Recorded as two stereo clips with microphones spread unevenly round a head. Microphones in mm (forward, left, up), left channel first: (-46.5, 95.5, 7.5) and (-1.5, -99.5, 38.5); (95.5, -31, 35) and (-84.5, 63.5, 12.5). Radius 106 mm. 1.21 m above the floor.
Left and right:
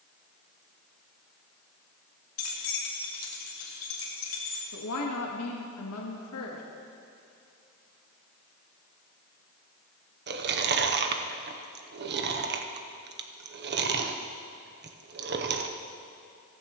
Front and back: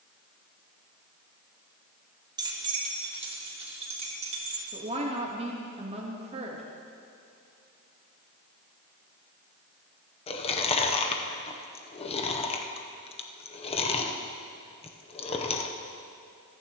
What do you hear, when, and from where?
2.4 s keys jangling: 80° left, 2 m; by 4.6 s 95° left, 3.5 m
4.7 s a woman speaking: 90° left, 1.3 m
10.3 s chewing: 85° right, 0.8 m